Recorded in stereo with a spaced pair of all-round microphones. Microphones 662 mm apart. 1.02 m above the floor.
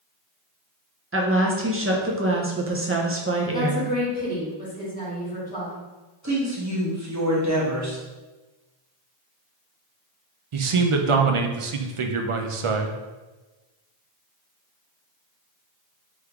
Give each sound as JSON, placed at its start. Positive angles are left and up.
{"t": 1.1, "sound": "a woman speaking", "side_deg": -20, "distance_m": 0.6}
{"t": 3.5, "sound": "a woman speaking", "side_deg": 10, "distance_m": 1.8}
{"t": 6.2, "sound": "a woman speaking", "side_deg": -25, "distance_m": 1.2}
{"t": 10.5, "sound": "a man speaking", "side_deg": -55, "distance_m": 0.5}